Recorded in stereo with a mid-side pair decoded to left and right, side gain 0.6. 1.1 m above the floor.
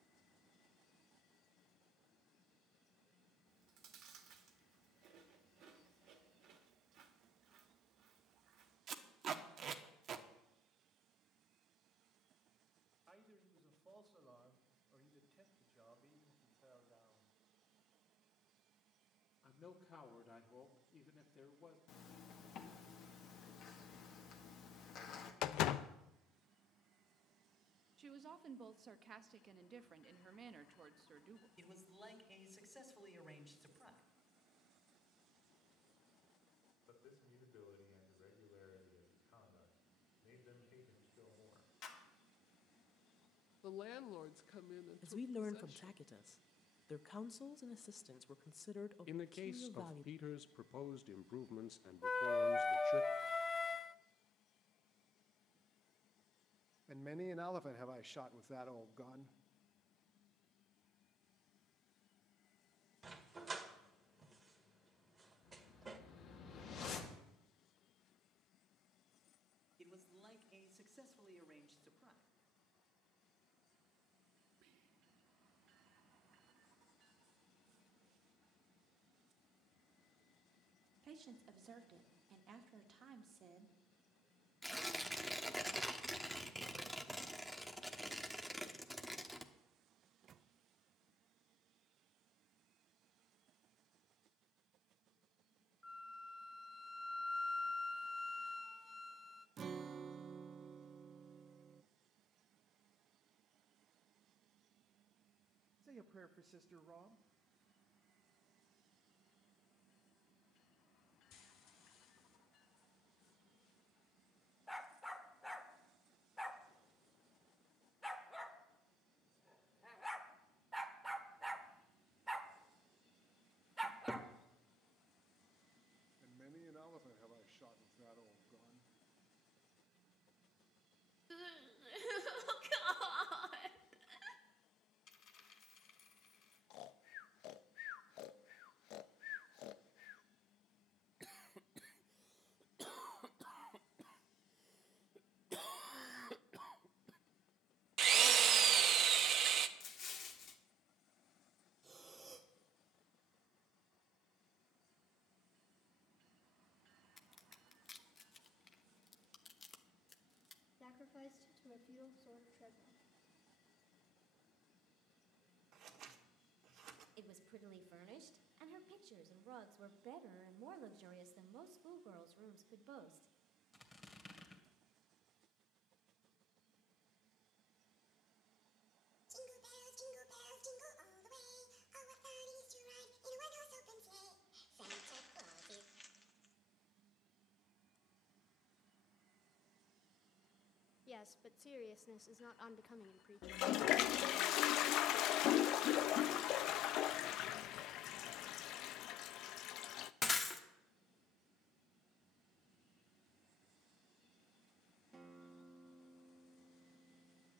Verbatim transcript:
Either he was a false alarm, or he'd attempt the job even if he fell down. I'm no coward, I hope, even if there was... She was often both sarcastic and indifferent in her manner towards Sir Dougal. It was like a successfully arranged surprise. But this mutability and irregularity of his conduct made them hate him still more. The landlords come in and As we learned from Tacitus, their counsels and assistants were considered of In the case of value. Peter's proposed improvements and reforms, the church... And many an elephant have I shot with that old gun. It was like a successfully arranged surprise. Patience observed it, and after a time said, Say a prayer for Sister Rob. Many an elephant have I shot with that old gun. Oh, God! Sacrificed to a feudal sword treasure. It was prettily furnished, and her pictures and rugs were better and more luxurious than most schoolgirls' rooms could boast. Jingle bells, jingle bells, jingle all the way. Oh, what fun it is to ride in a one-horse open sleigh. Santa Claus is... Yes, but seriousness is not unbecoming in preaching.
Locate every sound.
3.5 s chewing: 60° right, 2.0 m
8.9 s tape being pulled: 50° right, 1.3 m
13.1 s a man speaking: 20° right, 2.5 m
19.4 s a man speaking: 30° left, 2 m
21.9 s a zipper: 60° left, 2 m
25.4 s a door slam: 65° left, 0.7 m
28.0 s a woman speaking: 40° right, 1.1 m
31.6 s a man speaking: straight ahead, 3.5 m
36.9 s a man speaking: 65° left, 3 m
41.8 s a clap: 60° left, 2.5 m
43.6 s a woman speaking: 60° left, 0.6 m
45.0 s a woman speaking: 25° left, 0.7 m
49.1 s a man speaking: 50° left, 0.5 m
52.0 s a flute: 25° left, 0.6 m
56.9 s a man speaking: 5° right, 0.6 m
63.0 s a dog barking: 25° right, 1.7 m
65.4 s a whoosh: 55° left, 2 m
69.8 s a man speaking: 10° right, 2.5 m
74.6 s whispering: 65° right, 0.6 m
81.0 s a woman speaking: 45° right, 1.9 m
84.6 s tearing paper: straight ahead, 1.3 m
90.0 s a microwave: 45° right, 0.6 m
95.8 s a flute: 10° left, 0.5 m
99.6 s a guitar: 40° right, 0.5 m
105.8 s a man speaking: 30° right, 0.9 m
111.3 s frying: 65° left, 3 m
114.7 s a dog barking: 5° left, 1.5 m
120.7 s a dog barking: 10° right, 1.5 m
123.8 s a cupboard door: straight ahead, 1.8 m
126.2 s a man speaking: 15° right, 1.4 m
131.3 s crying: 15° right, 1.4 m
135.1 s a dropped coin: 55° left, 3 m
136.7 s snoring: 70° left, 0.6 m
141.2 s a cough: 10° right, 0.5 m
148.0 s a drill: 50° right, 0.9 m
149.8 s an explosion: 50° left, 1.7 m
151.8 s breathing: 20° right, 1.4 m
157.2 s a crack: 25° left, 1.1 m
160.8 s a woman speaking: 20° left, 2 m
165.7 s scissors: 55° right, 1.5 m
167.2 s a woman speaking: 65° right, 1.3 m
173.7 s a squeak: 15° left, 2 m
179.3 s singing: 15° right, 1.9 m
184.8 s crumpling: 5° left, 1.6 m
191.1 s a woman speaking: 25° left, 0.7 m
193.4 s a toilet flushing: 60° left, 0.5 m
200.2 s breaking glass: 25° left, 1.7 m
205.1 s a guitar: 25° right, 1.6 m